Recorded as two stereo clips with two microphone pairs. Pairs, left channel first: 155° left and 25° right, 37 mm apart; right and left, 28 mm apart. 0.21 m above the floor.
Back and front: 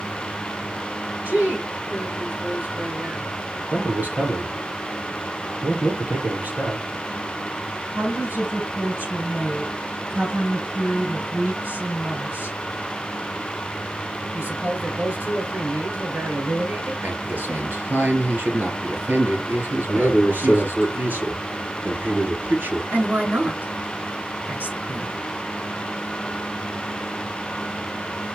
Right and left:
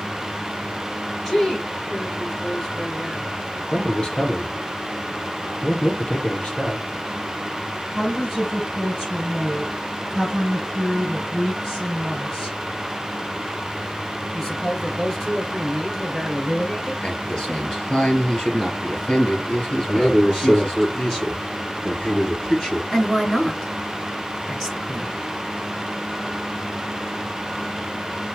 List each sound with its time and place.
1.2 s a woman speaking: 15° right, 3 m
3.7 s a man speaking: 40° right, 3.5 m
8.0 s a woman speaking: 20° right, 4.5 m
14.3 s a man speaking: 20° right, 3.5 m
17.0 s a man speaking: 40° right, 3 m
19.9 s a man speaking: 25° right, 4 m
22.9 s a woman speaking: 10° right, 3 m